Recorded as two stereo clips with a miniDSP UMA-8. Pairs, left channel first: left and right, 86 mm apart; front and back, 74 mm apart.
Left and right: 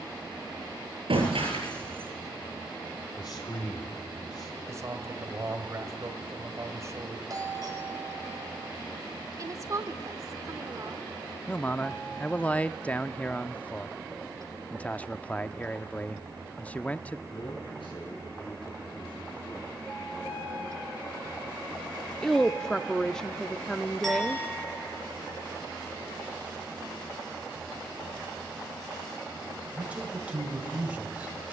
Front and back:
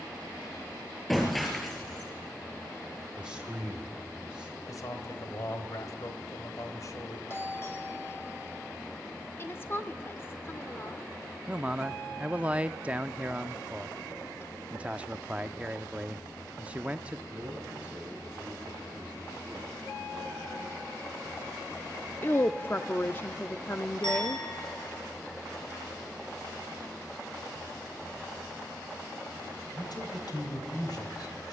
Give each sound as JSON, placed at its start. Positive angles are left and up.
{"t": 1.1, "sound": "breaking glass", "azimuth_deg": -85, "distance_m": 7.5}
{"t": 3.2, "sound": "a man speaking", "azimuth_deg": 105, "distance_m": 2.0}
{"t": 4.7, "sound": "a man speaking", "azimuth_deg": -40, "distance_m": 2.5}
{"t": 7.3, "sound": "a doorbell", "azimuth_deg": -50, "distance_m": 4.0}
{"t": 9.4, "sound": "a woman speaking", "azimuth_deg": -50, "distance_m": 1.7}
{"t": 11.5, "sound": "a man speaking", "azimuth_deg": 135, "distance_m": 0.6}
{"t": 17.3, "sound": "a man speaking", "azimuth_deg": 105, "distance_m": 5.5}
{"t": 22.2, "sound": "a woman speaking", "azimuth_deg": 15, "distance_m": 0.7}
{"t": 24.0, "sound": "a clink", "azimuth_deg": 0, "distance_m": 5.0}
{"t": 29.7, "sound": "a man speaking", "azimuth_deg": -20, "distance_m": 3.5}